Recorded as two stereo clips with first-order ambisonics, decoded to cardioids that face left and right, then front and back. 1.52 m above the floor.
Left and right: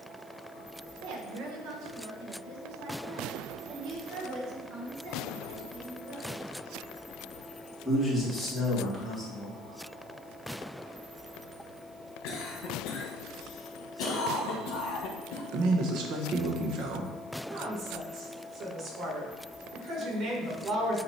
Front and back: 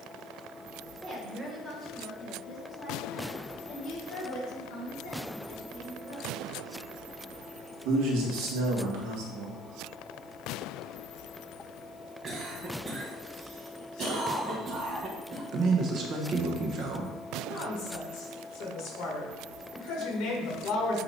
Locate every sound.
1.0 s a woman speaking: 115° right, 1.6 m; by 6.4 s 45° right, 4.5 m
7.8 s a man speaking: 175° right, 1.8 m
12.2 s a cough: 120° left, 1.6 m
15.5 s a man speaking: 130° right, 1.1 m
17.5 s a woman speaking: 40° right, 2 m